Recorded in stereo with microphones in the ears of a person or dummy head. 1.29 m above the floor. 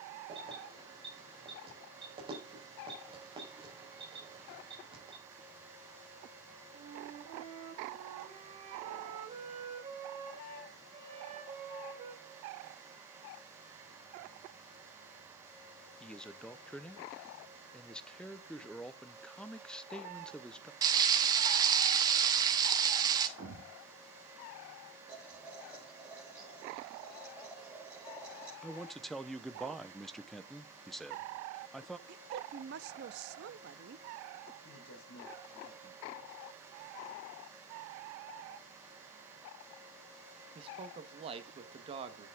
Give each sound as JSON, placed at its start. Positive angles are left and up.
{"t": 0.3, "sound": "keys jangling", "side_deg": -25, "distance_m": 4.5}
{"t": 6.7, "sound": "a flute", "side_deg": -25, "distance_m": 3.5}
{"t": 16.0, "sound": "a man speaking", "side_deg": 0, "distance_m": 0.7}
{"t": 20.8, "sound": "frying", "side_deg": -25, "distance_m": 1.1}
{"t": 23.4, "sound": "a thud", "side_deg": -45, "distance_m": 3.0}
{"t": 25.1, "sound": "boiling", "side_deg": -5, "distance_m": 6.5}
{"t": 28.6, "sound": "a man speaking", "side_deg": 5, "distance_m": 0.7}
{"t": 32.1, "sound": "a woman speaking", "side_deg": -60, "distance_m": 0.8}
{"t": 34.6, "sound": "a man speaking", "side_deg": 90, "distance_m": 3.5}
{"t": 40.5, "sound": "a man speaking", "side_deg": -35, "distance_m": 1.2}